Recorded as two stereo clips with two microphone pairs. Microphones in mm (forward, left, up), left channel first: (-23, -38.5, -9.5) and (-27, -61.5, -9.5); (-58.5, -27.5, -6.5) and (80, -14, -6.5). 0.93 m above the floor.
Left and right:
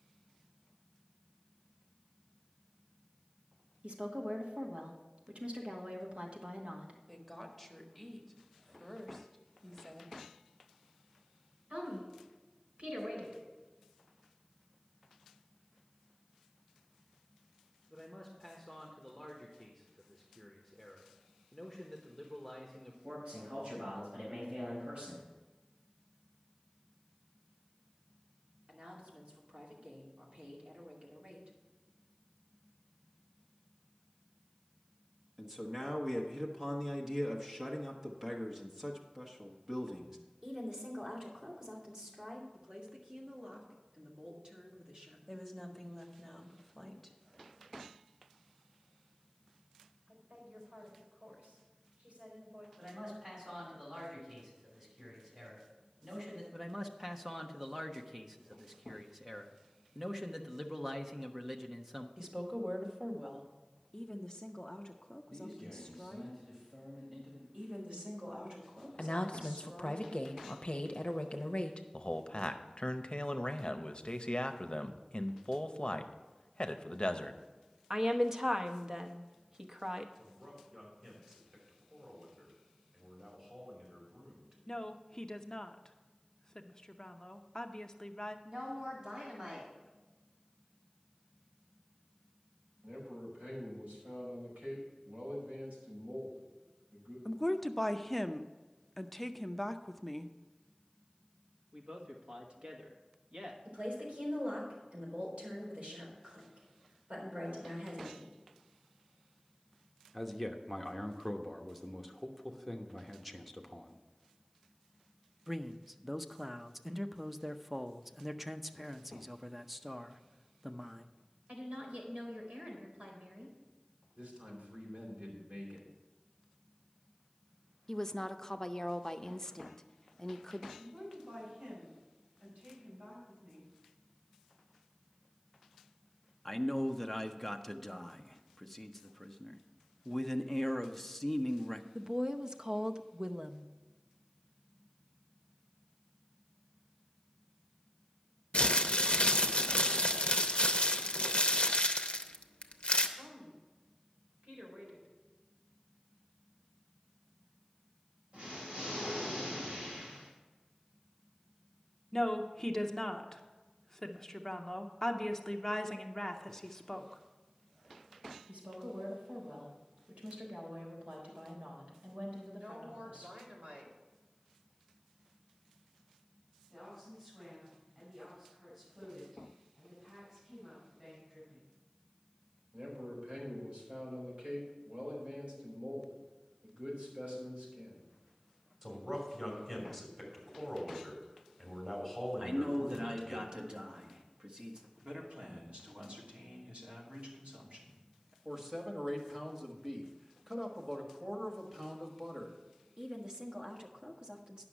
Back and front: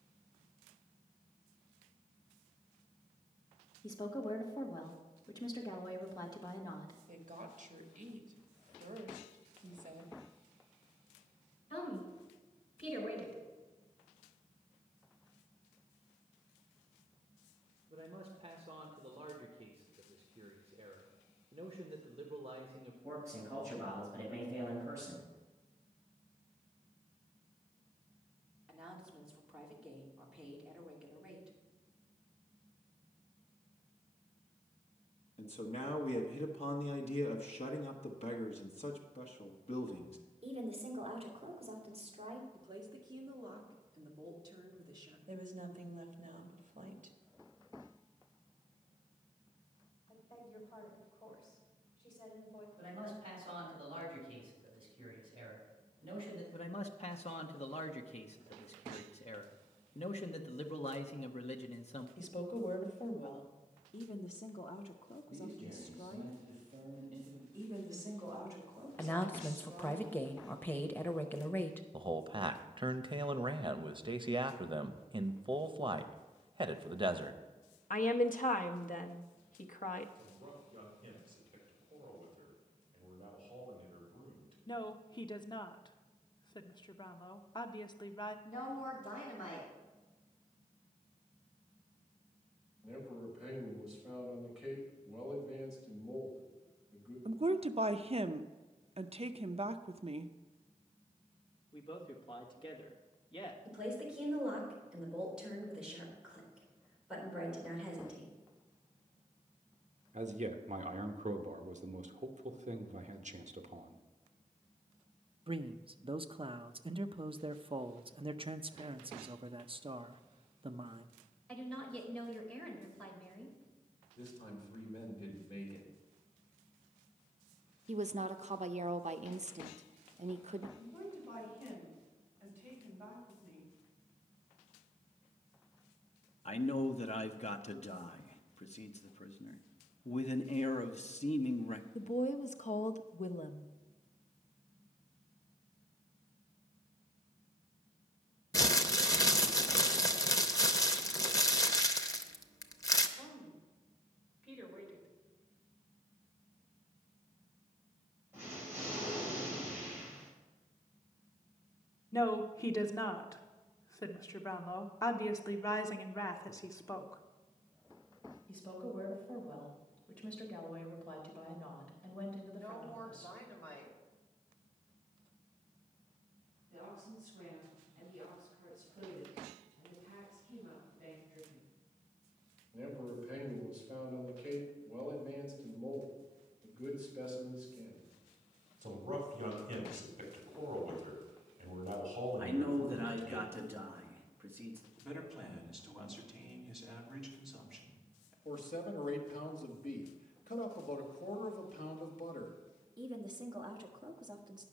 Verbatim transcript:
He spoke a word of farewell, which Mister Galloway replied to by a nod. They got your eat first, he said. Um, Peter waited. But I must pass on to the larger cases of this curious era. The notion that the liberalizing of works in culture battles, but it may fail in person. Announcements for private game are paid at a regular rate. And so now we have hit upon the idea of shutting up the beggars in such special buildings. Even the single outer cloak was often striped. He placed the key in the lock, and the bolt turned with a sharp. There was nothing left now but flight. I beg your pardon, of course, she said in a voice. But I must pass on to the larger cases of this curious era. Notion that. But I must pass on to the larger cases of this curious era. Notion that the liberalizing of religion in some. He spoke a word of farewell. Even the single outer cloak was often striped. Even the single outer cloak. Announcements for private gain are paid at a regular rate. The whole pack turned tail and ran with Stacy after them in full flight, headed for the desert. I am in time, then, he cried. The rough young imps had picked a quarrel with her and were now hauling at her brood. No, he does not, said Mister Brownlow, obviously right. No more dynamite. An emperor penguin was found on the Cape, well advanced in mold. Good... I'm going to buy him and take him back with me. We both replied together, yeah. He placed the key in the lock, and the bolt turned with a sharp click. Button-Bright did not hesitate. As yet, my iron crowbar was the most hopeful thing I had chanced upon. Dreams, those clouds, interposed their folds and their transparencies over that star, the mine. I do not yet know your errand, replied Mary. This time three men didn't make it. He was not a caballero by instinct, and he couldn't. I'm going to buy him and take him back with me. I know that I've got to die, proceeds the prisoner, with an air of seeming recklessness. The boy was called Willem. No, he does not, said Mister Brownlow, obviously rising in wrath as he spoke. He spoke a word of farewell, which Mister Galloway replied to by a nod, and went into the no front office. No more dynamite. The oxen swam, and the ox carts floated, and the packs came up bank driven. An emperor penguin was found on the Cape, well advanced in mold, a good specimen skin. Some rough young imps had picked a quarrel with her. We're now hauling. I know that I've got to die, proceeds. The better plan is to ascertain his average consumption. Or seven or eight pounds of beef, cut up about a quarter of a pound of butter. Even the single outer cloak was often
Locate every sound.
3.8 s a woman speaking: 115° right, 1.8 m
7.1 s a woman speaking: 15° right, 1.5 m
11.7 s a woman speaking: 130° right, 3.5 m
17.9 s a man speaking: 15° right, 1.1 m
23.0 s a man speaking: 65° right, 4.5 m
28.7 s a woman speaking: 80° right, 2.5 m
35.4 s a man speaking: 160° right, 1.1 m
40.4 s a woman speaking: 40° right, 2.5 m
42.5 s a woman speaking: 55° right, 2 m
45.3 s a woman speaking: 20° right, 1.7 m
50.1 s a woman speaking: 120° right, 4 m
52.8 s a man speaking: 45° right, 5.5 m
56.5 s a man speaking: 165° right, 0.7 m
62.2 s a woman speaking: 160° right, 1.5 m
63.9 s a woman speaking: 155° left, 0.6 m
65.3 s a man speaking: 20° right, 2 m
67.5 s a woman speaking: 60° right, 4 m
69.0 s a woman speaking: 110° left, 0.7 m
71.9 s a man speaking: 45° left, 0.6 m
77.9 s a woman speaking: 160° right, 0.9 m
80.2 s a man speaking: 45° right, 4.5 m
84.7 s a woman speaking: 140° left, 0.6 m
88.5 s a woman speaking: 150° right, 1.9 m
92.8 s a man speaking: 80° right, 5 m
97.2 s a woman speaking: 15° right, 0.5 m
101.7 s a man speaking: 125° right, 1.6 m
103.7 s a woman speaking: 80° right, 4 m
110.1 s a man speaking: 20° right, 1.0 m
115.5 s a man speaking: 30° right, 0.5 m
121.5 s a woman speaking: 95° right, 3 m
124.2 s a man speaking: 115° right, 3.5 m
127.9 s a woman speaking: 5° left, 0.6 m
130.8 s a woman speaking: 70° right, 6 m
136.4 s a man speaking: 170° left, 0.6 m
141.9 s a woman speaking: 150° right, 0.6 m
148.5 s crumpling: 120° left, 0.6 m
153.2 s a woman speaking: 80° right, 3.5 m
158.3 s an explosion: 70° right, 4.5 m
162.1 s a woman speaking: 150° left, 0.8 m
168.5 s a woman speaking: 95° right, 4 m
172.5 s a woman speaking: 100° right, 2.5 m
176.7 s a woman speaking: 25° right, 6 m
182.7 s a man speaking: 75° right, 4.5 m
188.8 s a man speaking: 25° right, 2.5 m
192.4 s a man speaking: 65° right, 1.5 m
195.0 s a man speaking: 80° right, 2.5 m
198.4 s a man speaking: 170° right, 1.5 m
203.0 s a woman speaking: 55° right, 1.4 m